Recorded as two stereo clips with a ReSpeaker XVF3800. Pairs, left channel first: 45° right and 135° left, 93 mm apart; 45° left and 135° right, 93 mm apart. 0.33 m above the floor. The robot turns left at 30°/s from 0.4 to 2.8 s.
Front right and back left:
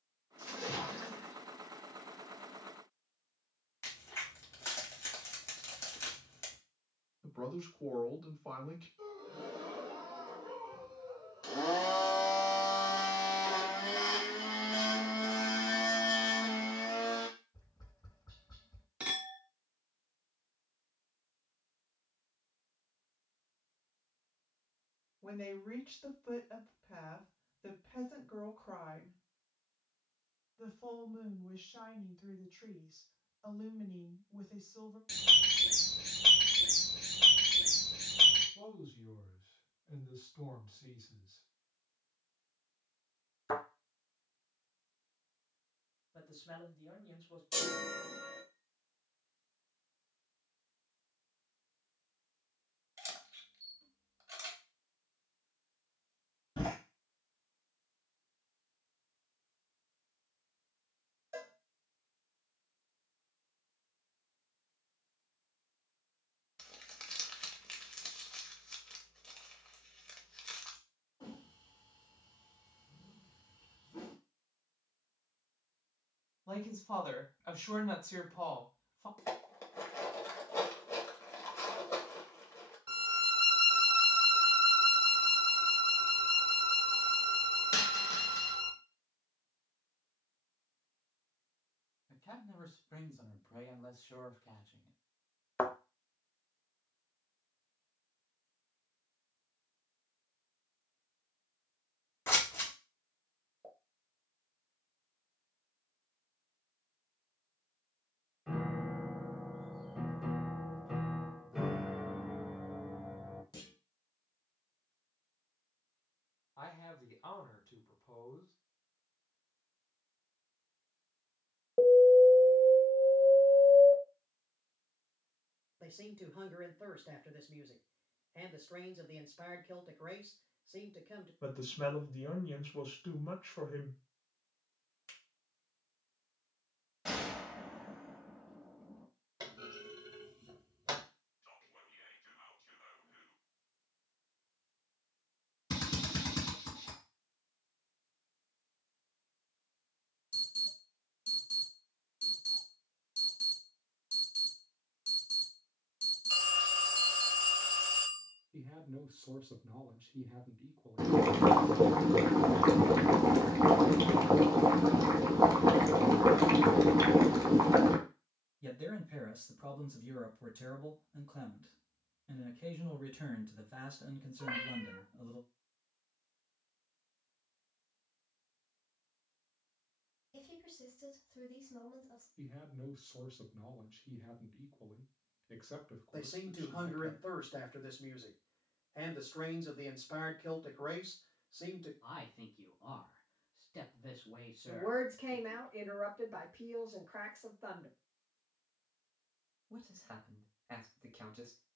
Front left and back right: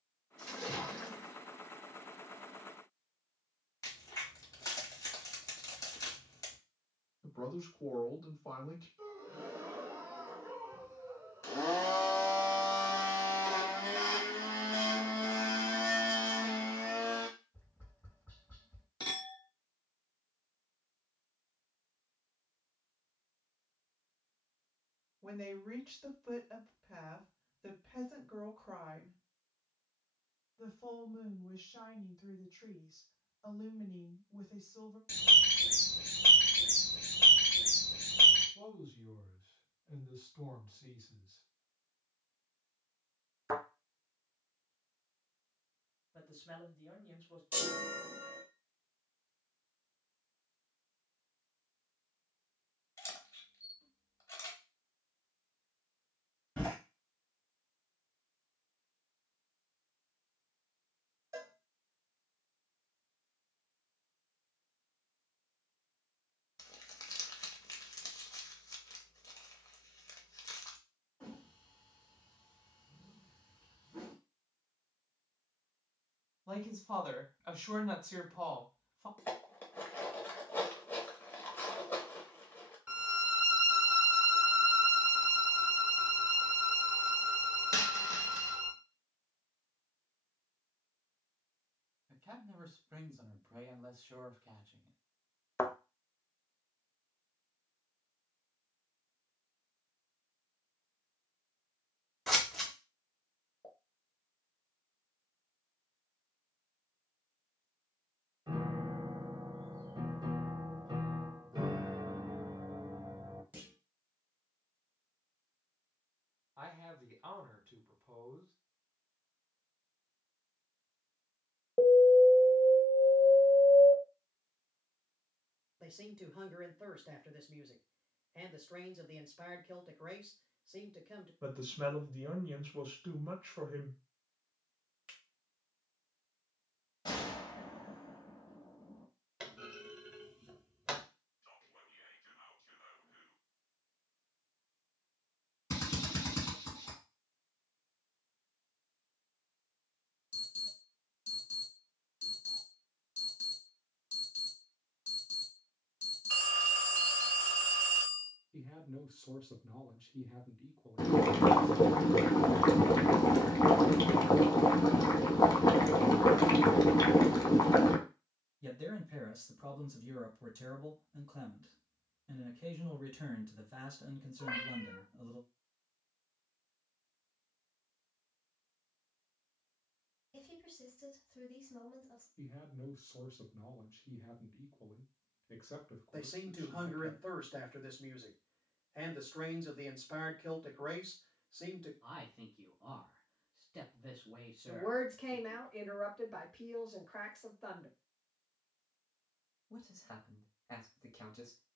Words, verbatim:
The brothers quarreled and finally killed. When they reached the foot of the path, the peasant girl cried. The full moon was shining through the trees, illumining with a silver. Close yours, and the storm ceases. But the smell of the onions was. Like his father, Ashur Natsir Paul. A cat never springs on her prey unless sure of catching it. I have the honor to propose They seem to hunger and thirst after this music, and the strains of the inspired Celtic race seem to come to. But the smell of the onions was too much for him. He had no source of knowledge he hadn't equally. Yet there in Paris the problems of Europe were terrible and clement, and an occasional return to the vast unconcern of London a little. If he persisted through these moments of. He had no source of knowledge he hadn't equally, except of course. They seemed to hunger and thirst after this music, and the strains of the inspired Celtic race seemed to. I think you are. Step this way, sir. The words came out, interrupted by peals and cracks of thunder. What has happened? Asked the Countess.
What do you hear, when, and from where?
0.4 s a splash: 115° left, 1.4 m; by 1.4 s 90° left, 1.4 m
3.8 s a crack: 5° left, 1.2 m
7.2 s a man speaking: 55° left, 1.2 m
9.0 s a gasp: 165° left, 0.8 m
11.4 s a blender: 10° right, 1.0 m
17.5 s tapping: 20° right, 2.5 m
19.0 s a clink: 60° left, 1.3 m
25.2 s a woman speaking: 50° right, 1.4 m
30.6 s a woman speaking: 35° left, 1.7 m
35.1 s a bird: 45° left, 0.8 m
38.5 s a man speaking: 20° right, 2 m
43.5 s a thud: 75° right, 1.4 m
46.1 s a woman speaking: 20° right, 2 m
47.5 s a chime: 120° right, 1.2 m
53.0 s a camera shutter: 90° left, 0.9 m
56.6 s a door slam: 30° right, 1.9 m
61.3 s a cowbell: 175° right, 0.6 m
66.6 s crumpling: 35° left, 0.6 m
71.2 s a whoosh: 30° right, 2.5 m
76.5 s a woman speaking: 65° right, 1.8 m
79.2 s dishes clattering: 5° right, 0.7 m
82.9 s a violin: 150° left, 0.6 m
87.7 s a dropped coin: straight ahead, 0.6 m
92.1 s a man speaking: 80° right, 1.8 m
95.6 s a thud: 10° left, 0.5 m
102.3 s scissors: 35° right, 0.7 m
103.6 s a pop: 75° left, 0.9 m
108.5 s a piano: 140° right, 0.6 m
113.5 s a clunk: 70° right, 0.9 m
116.6 s a man speaking: 70° right, 1.7 m
121.8 s an alarm: 20° left, 0.7 m
125.8 s a man speaking: 160° left, 0.9 m
131.4 s a woman speaking: 75° right, 1.0 m
135.1 s a finger snap: 60° right, 1.6 m
137.1 s a gunshot: 50° left, 0.8 m
139.4 s a clunk: 145° left, 0.8 m
141.4 s whispering: 5° left, 1.0 m
145.7 s a drill: 10° right, 1.2 m
150.3 s an alarm: 70° right, 2 m
156.3 s a phone ringing: 30° right, 1.9 m
158.5 s a man speaking: 105° left, 0.8 m
161.0 s boiling: 90° left, 0.6 m
168.6 s a man speaking: 175° right, 0.9 m
174.4 s a cat meowing: 75° left, 0.9 m
180.3 s a woman speaking: 20° right, 2.5 m
182.4 s a man speaking: 40° left, 0.9 m
186.1 s a man speaking: 30° right, 1.8 m
192.0 s a man speaking: 60° right, 1.3 m
194.7 s a woman speaking: 125° left, 1.0 m
199.7 s a man speaking: 75° left, 1.2 m